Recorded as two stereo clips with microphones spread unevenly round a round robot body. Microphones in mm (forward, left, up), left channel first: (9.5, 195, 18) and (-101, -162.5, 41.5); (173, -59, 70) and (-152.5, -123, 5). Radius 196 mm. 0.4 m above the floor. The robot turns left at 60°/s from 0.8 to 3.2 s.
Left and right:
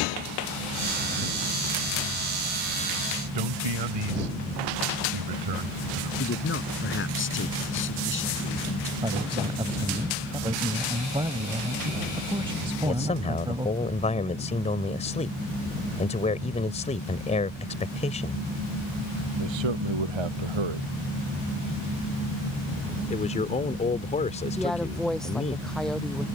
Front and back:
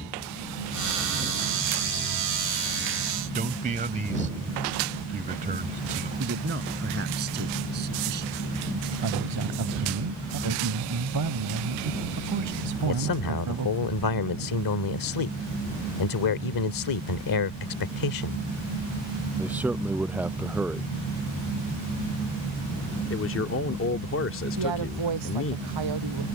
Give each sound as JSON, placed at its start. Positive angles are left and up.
{"t": 3.4, "sound": "a man speaking", "azimuth_deg": -110}
{"t": 6.2, "sound": "a man speaking", "azimuth_deg": 130}
{"t": 9.0, "sound": "a man speaking", "azimuth_deg": 175}
{"t": 12.8, "sound": "a man speaking", "azimuth_deg": 5}
{"t": 19.4, "sound": "a man speaking", "azimuth_deg": -85}
{"t": 23.1, "sound": "a man speaking", "azimuth_deg": 35}
{"t": 24.6, "sound": "a woman speaking", "azimuth_deg": 160}